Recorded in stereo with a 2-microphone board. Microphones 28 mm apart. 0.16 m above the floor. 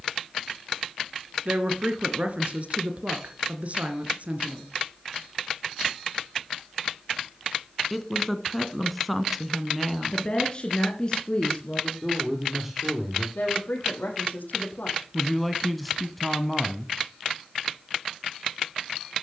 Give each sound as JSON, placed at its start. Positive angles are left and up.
{"t": 1.4, "sound": "a woman speaking", "side_deg": -50, "distance_m": 2.5}
{"t": 7.9, "sound": "a woman speaking", "side_deg": 0, "distance_m": 1.8}
{"t": 10.1, "sound": "a woman speaking", "side_deg": 30, "distance_m": 2.5}
{"t": 12.0, "sound": "a man speaking", "side_deg": -10, "distance_m": 5.5}
{"t": 13.3, "sound": "a woman speaking", "side_deg": 70, "distance_m": 6.5}
{"t": 15.1, "sound": "a man speaking", "side_deg": 0, "distance_m": 1.7}